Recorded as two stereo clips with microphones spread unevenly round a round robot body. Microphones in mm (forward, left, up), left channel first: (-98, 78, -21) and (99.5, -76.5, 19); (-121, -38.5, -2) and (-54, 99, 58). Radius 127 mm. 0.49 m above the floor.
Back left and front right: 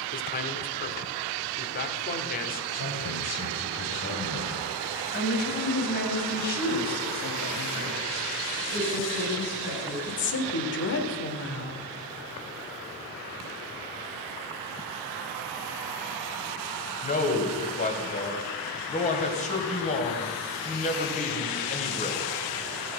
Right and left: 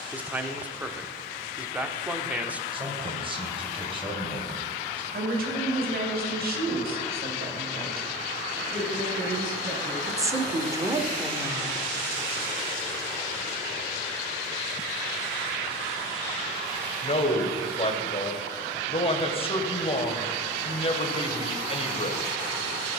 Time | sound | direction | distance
0.1 | a man speaking | 165° left | 1.4 m
2.7 | a man speaking | 130° left | 3.5 m
5.1 | a woman speaking | 95° left | 3 m
8.7 | a woman speaking | 150° right | 4.5 m
10.1 | a woman speaking | 150° left | 1.7 m
17.0 | a man speaking | 160° right | 2 m